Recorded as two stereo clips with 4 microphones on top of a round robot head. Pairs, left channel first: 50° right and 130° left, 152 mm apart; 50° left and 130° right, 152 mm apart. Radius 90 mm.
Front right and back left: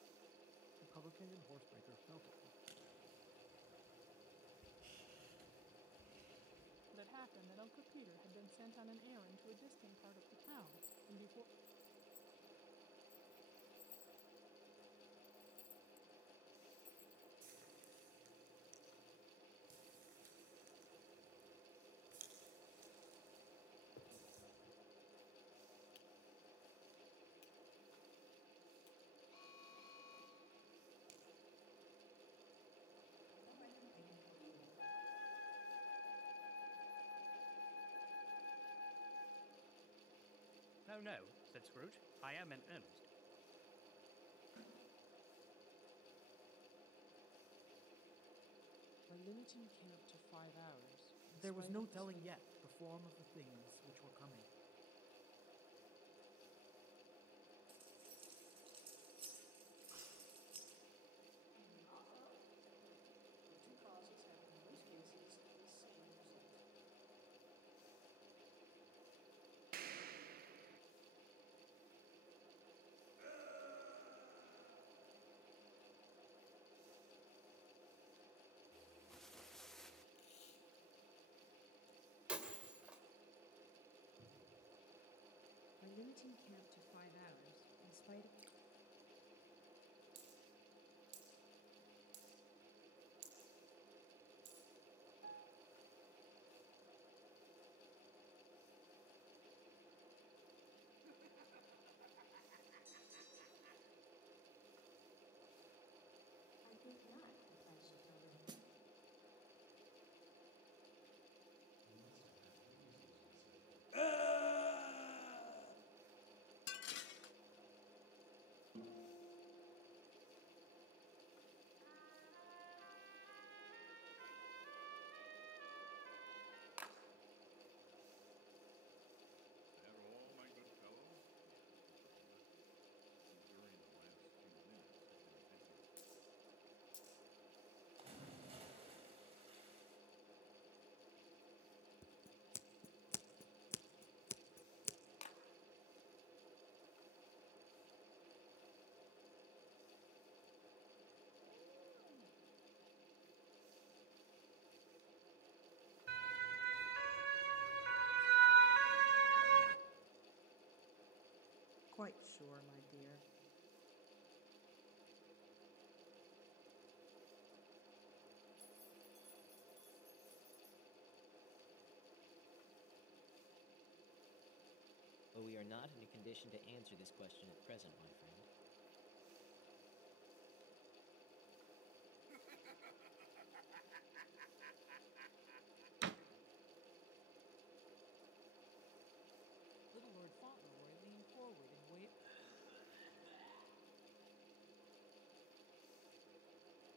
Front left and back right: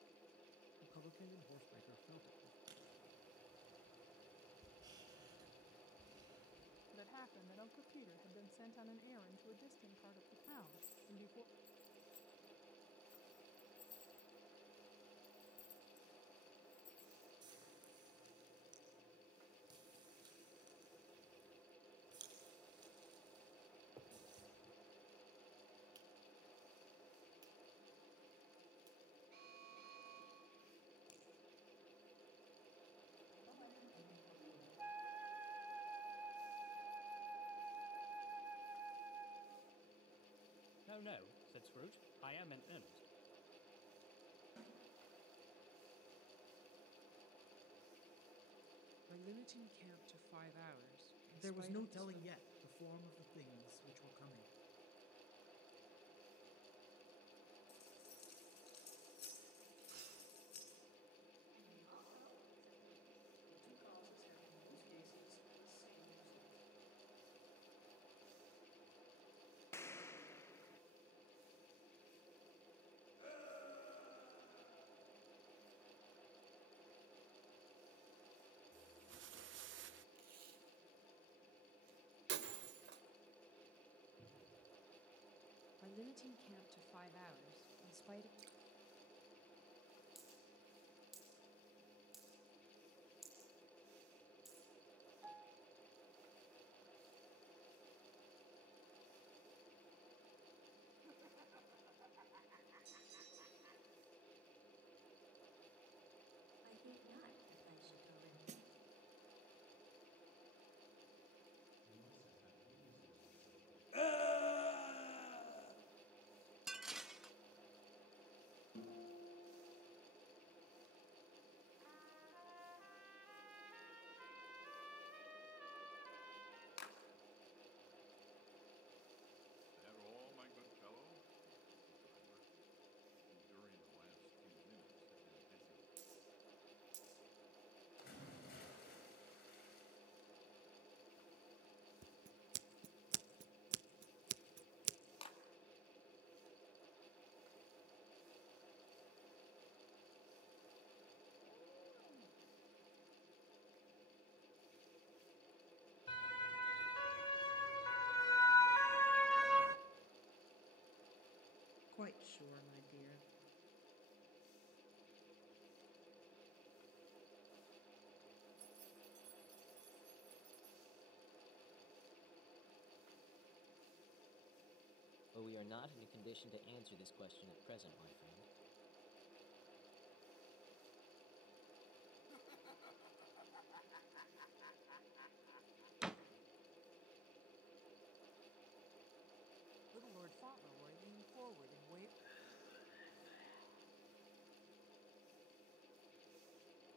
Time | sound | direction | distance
0.8 | a man speaking | 50° left | 0.6 m
2.7 | writing | 165° left | 6 m
6.9 | a woman speaking | 95° left | 0.6 m
10.4 | keys jangling | 10° left | 5 m
17.4 | frying | 165° left | 5.5 m
24.0 | a finger snap | 65° right | 3 m
29.3 | an alarm | 115° right | 8.5 m
31.1 | a finger snap | 115° left | 7 m
33.3 | a man speaking | 10° right | 6 m
34.8 | a flute | 50° right | 3 m
40.9 | a man speaking | 45° left | 0.5 m
44.6 | a snare drum | 140° left | 7 m
49.1 | a woman speaking | 110° right | 0.7 m
51.4 | a man speaking | 50° left | 0.9 m
57.7 | keys jangling | 75° left | 7.5 m
59.8 | a dropped coin | 155° right | 6.5 m
61.5 | a woman speaking | 125° right | 7 m
63.5 | a man speaking | 70° left | 3.5 m
69.7 | an explosion | 120° left | 0.6 m
73.2 | a shout | 110° left | 7.5 m
78.7 | crumpling | 140° right | 0.6 m
80.2 | tape being pulled | 100° right | 3.5 m
82.3 | breaking glass | 145° right | 2.5 m
84.2 | a cupboard door | 125° left | 3.5 m
85.8 | a woman speaking | 40° right | 1.7 m
88.4 | dripping | 150° right | 2 m
90.2 | a dropped coin | 140° left | 7 m
95.2 | a piano | 150° left | 1.4 m
101.0 | laughter | 155° left | 1.5 m
102.8 | a bell | 155° right | 5.5 m
106.6 | a woman speaking | 115° right | 3.5 m
108.5 | a snare drum | 170° right | 1.0 m
111.8 | a man speaking | 130° left | 9.5 m
113.9 | a shout | straight ahead | 2.5 m
116.7 | dishes clattering | 45° right | 0.7 m
118.8 | a guitar | 80° left | 8 m
121.8 | a trumpet | 145° left | 4 m
126.8 | a clap | 50° left | 2.5 m
129.6 | a man speaking | 140° left | 1.8 m
136.0 | a dropped coin | 135° right | 6 m
138.0 | a splash | 75° left | 6.5 m
142.0 | scissors | 125° right | 0.5 m
145.2 | a clap | 5° right | 2.0 m
151.4 | a cat meowing | 105° left | 1.0 m
156.1 | a siren | 110° left | 5.5 m
161.9 | a woman speaking | 20° left | 1.3 m
168.6 | keys jangling | 140° right | 7.5 m
175.3 | a man speaking | 10° right | 0.6 m
182.3 | laughter | 110° left | 1.1 m
186.0 | a door slam | 145° left | 0.6 m
189.9 | a woman speaking | 65° right | 0.6 m
192.2 | a cough | 75° left | 6.5 m